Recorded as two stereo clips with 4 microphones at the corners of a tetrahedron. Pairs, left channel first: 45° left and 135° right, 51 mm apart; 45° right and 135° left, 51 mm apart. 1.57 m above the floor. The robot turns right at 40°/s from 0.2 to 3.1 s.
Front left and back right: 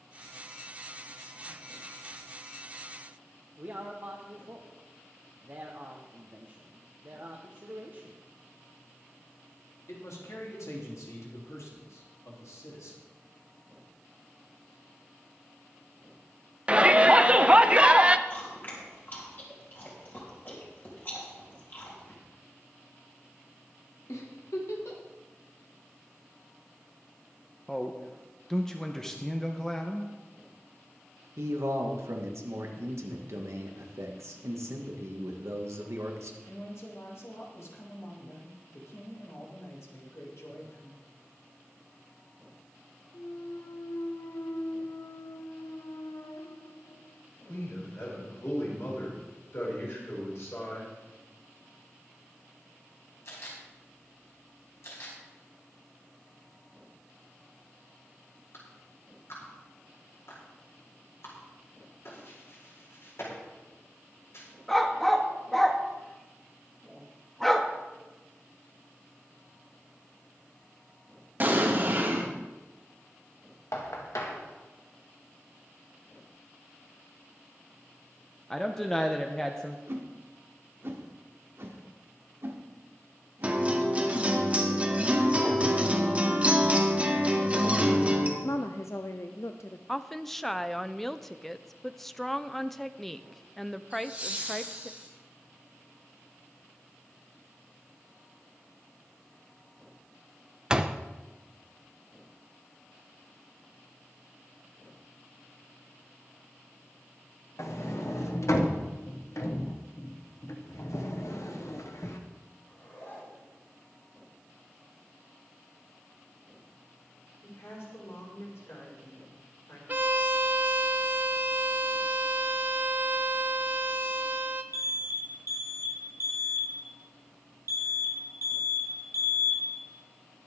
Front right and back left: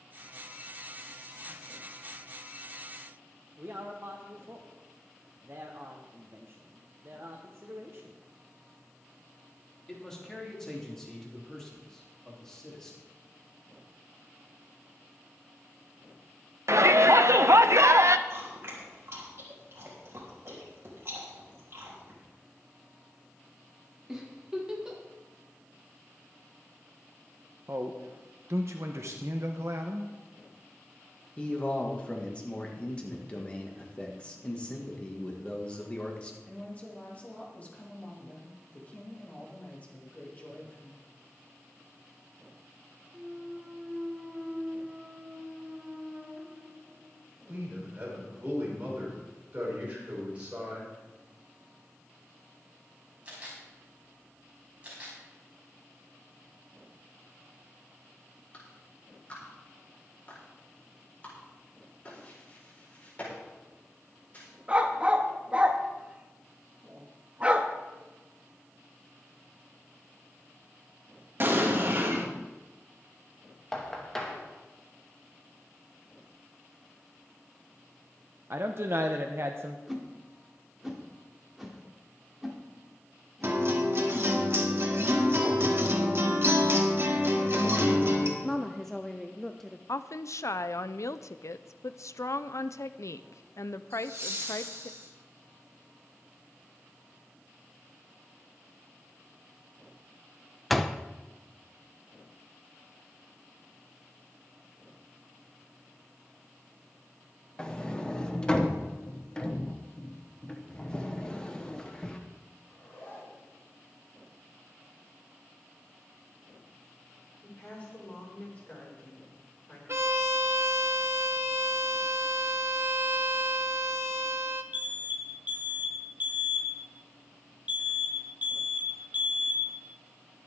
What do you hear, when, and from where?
3.6 s a man speaking: straight behind, 1.2 m
9.9 s a man speaking: 35° left, 3 m
16.7 s a shout: 160° left, 0.8 m
18.3 s chewing: 95° left, 3.5 m
24.1 s a giggle: 60° left, 1.9 m
27.7 s a man speaking: 125° left, 0.9 m
31.4 s a man speaking: 115° right, 1.9 m
36.5 s a woman speaking: 20° left, 2.5 m
43.1 s a clunk: 55° left, 0.6 m
47.5 s a man speaking: 70° left, 5.5 m
53.2 s a camera shutter: 75° left, 5.5 m
58.5 s a clap: 20° left, 4.5 m
64.7 s a dog barking: 125° left, 0.9 m
71.4 s an explosion: straight behind, 1.5 m
73.7 s knocking: 35° left, 2 m
78.5 s a woman speaking: 120° left, 0.7 m
79.9 s a whoosh: 140° right, 1.8 m
83.4 s a guitar: 170° left, 1.7 m
88.4 s a woman speaking: 40° left, 0.5 m
89.9 s a woman speaking: 40° right, 0.5 m
93.9 s laughter: 165° left, 2.5 m
100.7 s a door slam: 125° right, 0.6 m
107.6 s a sliding door: 30° left, 1.0 m
112.7 s a zipper: 10° left, 5 m
117.4 s a woman speaking: 20° left, 5 m
119.9 s a violin: 170° left, 0.7 m
124.7 s an alarm: 160° right, 2 m